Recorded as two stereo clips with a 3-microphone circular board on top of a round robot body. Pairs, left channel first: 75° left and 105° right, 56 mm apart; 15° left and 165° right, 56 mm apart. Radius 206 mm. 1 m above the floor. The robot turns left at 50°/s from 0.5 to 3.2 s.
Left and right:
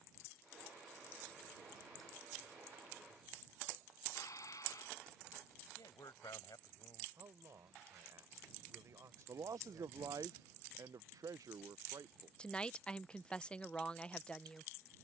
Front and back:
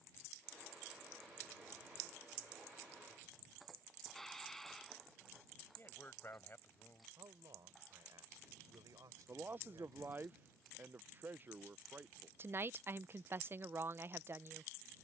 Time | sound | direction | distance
4.1 | dishes clattering | 100° left | ?
5.8 | a man speaking | 70° left | ?
7.2 | a man speaking | 140° right | ?
9.3 | a man speaking | 110° right | ?
12.4 | a woman speaking | 145° left | ?